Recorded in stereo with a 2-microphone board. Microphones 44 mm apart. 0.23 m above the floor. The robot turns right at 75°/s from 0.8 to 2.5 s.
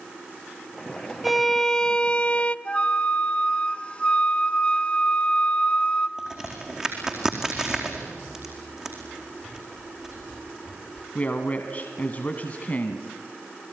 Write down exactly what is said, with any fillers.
We are rich, as rich as kings.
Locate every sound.
1.2 s a violin: centre (ahead or behind), 0.6 m; by 2.5 s 30° left (ahead or behind), 0.6 m
2.6 s a flute: 25° left (ahead or behind), 2 m
6.2 s a crack: 15° right (ahead or behind), 4 m
11.2 s a woman speaking: 35° left (ahead or behind), 1.5 m